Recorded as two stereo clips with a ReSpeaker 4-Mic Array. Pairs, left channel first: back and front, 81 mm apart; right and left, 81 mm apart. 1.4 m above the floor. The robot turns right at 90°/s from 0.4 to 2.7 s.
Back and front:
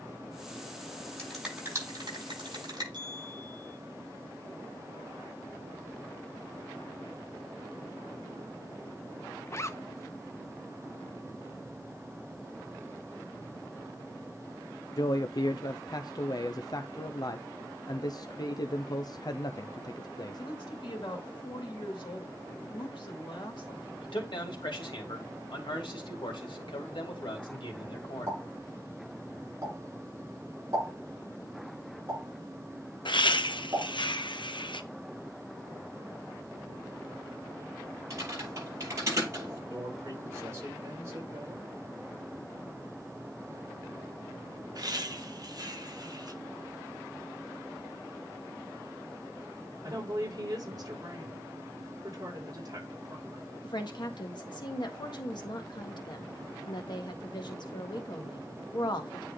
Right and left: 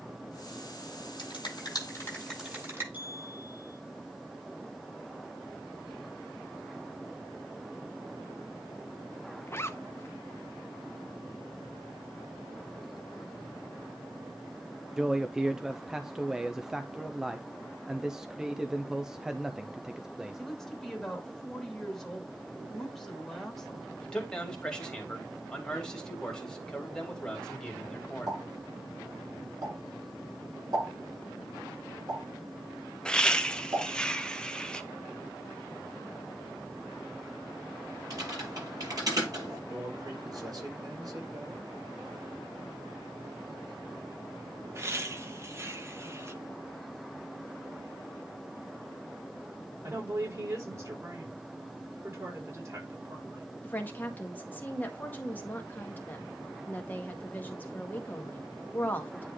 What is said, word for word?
Joy appeared to have passed away as a factor of life, and this creative impulse had nothing to take its place. He looks to be about forty years old. Whoops and laughs. He took down his precious hamper, unharnessed his two horses, covered them with rugs, and gave them their corn. I don't believe he is Mister Brain, retorted the detective. The French captains, seeing that fortune was not kind to them, and that they had provisions for a week only, were off into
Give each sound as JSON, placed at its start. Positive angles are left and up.
{"t": 1.2, "sound": "a finger snap", "azimuth_deg": -100, "distance_m": 7.0}
{"t": 2.9, "sound": "a bell", "azimuth_deg": 25, "distance_m": 5.0}
{"t": 9.5, "sound": "a zipper", "azimuth_deg": -140, "distance_m": 0.6}
{"t": 15.0, "sound": "a man speaking", "azimuth_deg": 170, "distance_m": 0.5}
{"t": 20.4, "sound": "a woman speaking", "azimuth_deg": 180, "distance_m": 2.5}
{"t": 24.0, "sound": "a man speaking", "azimuth_deg": -170, "distance_m": 2.5}
{"t": 28.3, "sound": "a pop", "azimuth_deg": 50, "distance_m": 5.5}
{"t": 33.0, "sound": "laughter", "azimuth_deg": -170, "distance_m": 0.9}
{"t": 38.1, "sound": "typing on a keyboard", "azimuth_deg": 50, "distance_m": 7.0}
{"t": 39.7, "sound": "a man speaking", "azimuth_deg": 55, "distance_m": 4.5}
{"t": 44.8, "sound": "laughter", "azimuth_deg": 35, "distance_m": 1.5}
{"t": 49.8, "sound": "a woman speaking", "azimuth_deg": 35, "distance_m": 4.0}
{"t": 53.6, "sound": "a woman speaking", "azimuth_deg": -155, "distance_m": 1.5}